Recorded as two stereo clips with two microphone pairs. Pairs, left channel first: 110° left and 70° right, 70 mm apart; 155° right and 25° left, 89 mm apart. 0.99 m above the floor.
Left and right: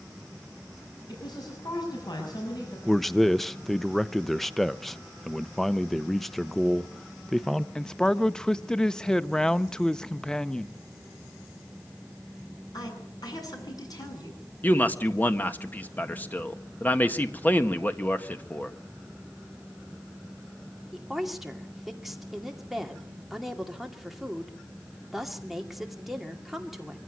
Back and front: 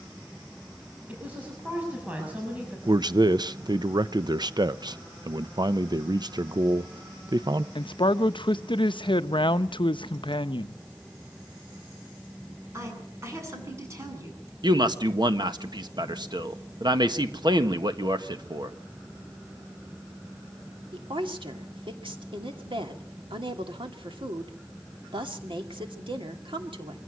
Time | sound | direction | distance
1.1 | a woman speaking | 95° left | 6.5 m
2.9 | a man speaking | 20° left | 0.6 m
7.8 | a man speaking | 170° right | 0.7 m
12.7 | a woman speaking | 80° left | 8 m
14.6 | a man speaking | 45° left | 1.5 m
20.9 | a woman speaking | 15° left | 2.5 m